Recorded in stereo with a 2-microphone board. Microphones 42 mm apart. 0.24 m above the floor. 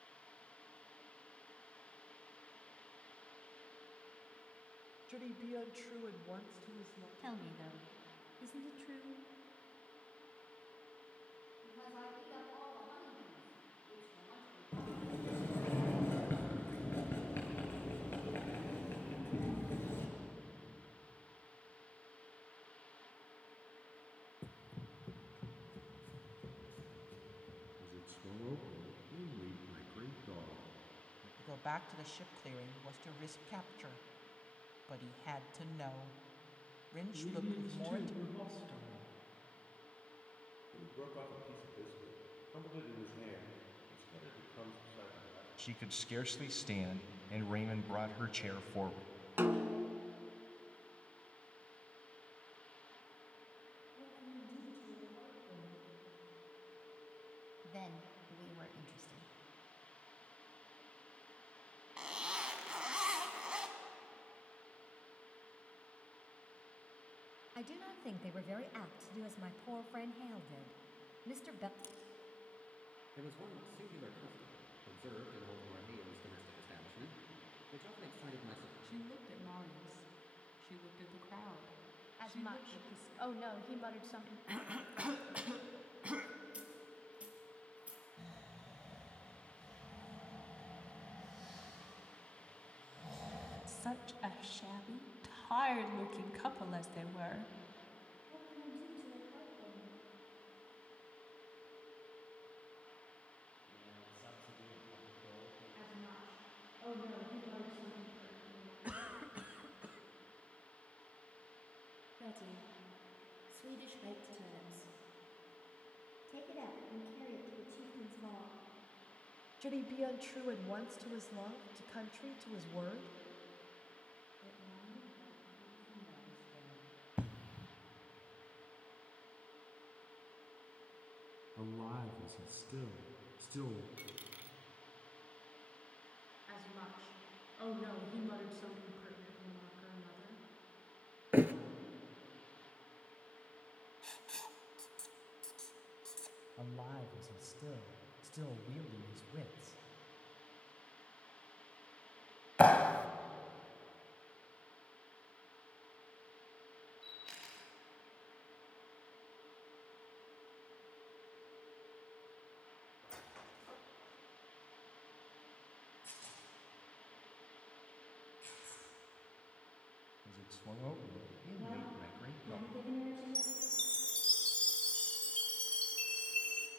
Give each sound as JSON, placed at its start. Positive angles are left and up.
{"t": 5.1, "sound": "a woman speaking", "side_deg": -25, "distance_m": 1.0}
{"t": 7.2, "sound": "a woman speaking", "side_deg": -20, "distance_m": 1.6}
{"t": 11.6, "sound": "a woman speaking", "side_deg": 45, "distance_m": 10.0}
{"t": 14.7, "sound": "a sliding door", "side_deg": 70, "distance_m": 3.5}
{"t": 24.4, "sound": "running footsteps", "side_deg": 55, "distance_m": 1.1}
{"t": 27.8, "sound": "a man speaking", "side_deg": -60, "distance_m": 2.5}
{"t": 31.4, "sound": "a woman speaking", "side_deg": 0, "distance_m": 0.9}
{"t": 37.1, "sound": "a woman speaking", "side_deg": 20, "distance_m": 3.5}
{"t": 40.7, "sound": "a man speaking", "side_deg": 55, "distance_m": 5.0}
{"t": 45.6, "sound": "a man speaking", "side_deg": 10, "distance_m": 0.9}
{"t": 49.4, "sound": "a snare drum", "side_deg": -65, "distance_m": 1.3}
{"t": 54.0, "sound": "a woman speaking", "side_deg": 70, "distance_m": 8.5}
{"t": 57.6, "sound": "a woman speaking", "side_deg": 20, "distance_m": 1.4}
{"t": 62.0, "sound": "a zipper", "side_deg": -25, "distance_m": 1.8}
{"t": 67.5, "sound": "a woman speaking", "side_deg": -15, "distance_m": 0.9}
{"t": 71.8, "sound": "scissors", "side_deg": 65, "distance_m": 1.9}
{"t": 73.2, "sound": "a man speaking", "side_deg": -50, "distance_m": 4.5}
{"t": 78.8, "sound": "a woman speaking", "side_deg": 5, "distance_m": 2.0}
{"t": 82.2, "sound": "a woman speaking", "side_deg": 25, "distance_m": 1.2}
{"t": 84.5, "sound": "a cough", "side_deg": -30, "distance_m": 1.7}
{"t": 86.5, "sound": "a dropped coin", "side_deg": -30, "distance_m": 2.0}
{"t": 88.2, "sound": "snoring", "side_deg": -5, "distance_m": 8.5}
{"t": 93.7, "sound": "a woman speaking", "side_deg": 5, "distance_m": 1.4}
{"t": 98.3, "sound": "a woman speaking", "side_deg": -30, "distance_m": 9.5}
{"t": 103.7, "sound": "a man speaking", "side_deg": 35, "distance_m": 5.0}
{"t": 105.7, "sound": "a woman speaking", "side_deg": -20, "distance_m": 5.5}
{"t": 108.8, "sound": "a cough", "side_deg": -35, "distance_m": 1.6}
{"t": 112.2, "sound": "a woman speaking", "side_deg": -55, "distance_m": 4.0}
{"t": 116.3, "sound": "a woman speaking", "side_deg": 75, "distance_m": 6.5}
{"t": 119.6, "sound": "a woman speaking", "side_deg": 5, "distance_m": 1.0}
{"t": 124.4, "sound": "a woman speaking", "side_deg": 35, "distance_m": 6.5}
{"t": 127.2, "sound": "an explosion", "side_deg": -35, "distance_m": 0.6}
{"t": 131.6, "sound": "a man speaking", "side_deg": -50, "distance_m": 1.8}
{"t": 134.0, "sound": "a dropped coin", "side_deg": -45, "distance_m": 1.0}
{"t": 136.5, "sound": "a woman speaking", "side_deg": 10, "distance_m": 4.0}
{"t": 141.3, "sound": "a thud", "side_deg": -55, "distance_m": 0.8}
{"t": 144.0, "sound": "writing", "side_deg": 15, "distance_m": 0.9}
{"t": 146.6, "sound": "a man speaking", "side_deg": -5, "distance_m": 1.1}
{"t": 152.6, "sound": "a clap", "side_deg": 35, "distance_m": 0.8}
{"t": 157.0, "sound": "a camera shutter", "side_deg": 10, "distance_m": 6.0}
{"t": 163.0, "sound": "a squeak", "side_deg": 15, "distance_m": 2.0}
{"t": 166.0, "sound": "tearing paper", "side_deg": 70, "distance_m": 6.5}
{"t": 170.2, "sound": "a man speaking", "side_deg": 25, "distance_m": 1.7}
{"t": 171.6, "sound": "a woman speaking", "side_deg": -40, "distance_m": 4.5}
{"t": 173.3, "sound": "a chime", "side_deg": 30, "distance_m": 2.0}